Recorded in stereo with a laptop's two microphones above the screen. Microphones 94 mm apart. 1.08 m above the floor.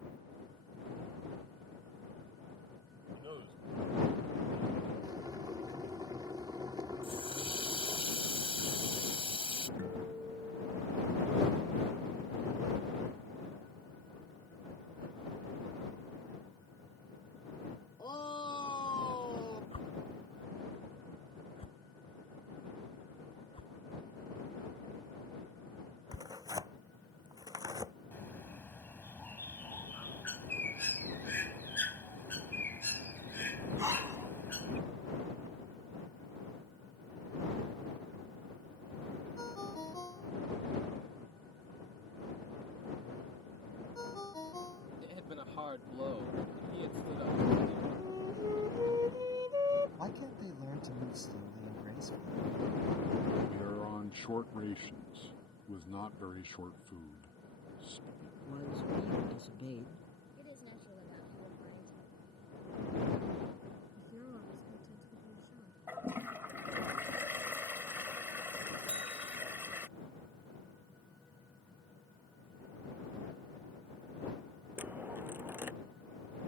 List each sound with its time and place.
3.1 s a man speaking: 60° right (ahead or behind)
5.0 s boiling: 45° right (ahead or behind)
7.0 s a running tap: 80° left
9.8 s a guitar: 25° right (ahead or behind)
18.0 s a shout: 60° left (ahead or behind)
19.7 s a whoosh: 80° left
26.1 s tearing paper: 45° right (ahead or behind)
28.1 s a bird: 20° left (ahead or behind)
33.8 s breathing: 30° right (ahead or behind)
39.4 s a ringtone: 40° left (ahead or behind)
45.0 s a man speaking: 70° right (ahead or behind)
48.0 s a flute: 45° right (ahead or behind)
50.0 s a man speaking: 40° right (ahead or behind)
53.5 s a man speaking: 60° left (ahead or behind)
58.2 s a man speaking: 80° left
60.4 s a woman speaking: 60° left (ahead or behind)
64.0 s a woman speaking: 35° right (ahead or behind)
65.9 s a toilet flushing: 20° right (ahead or behind)
68.9 s a buzzer: 65° right (ahead or behind)
74.8 s a dropped coin: 20° right (ahead or behind)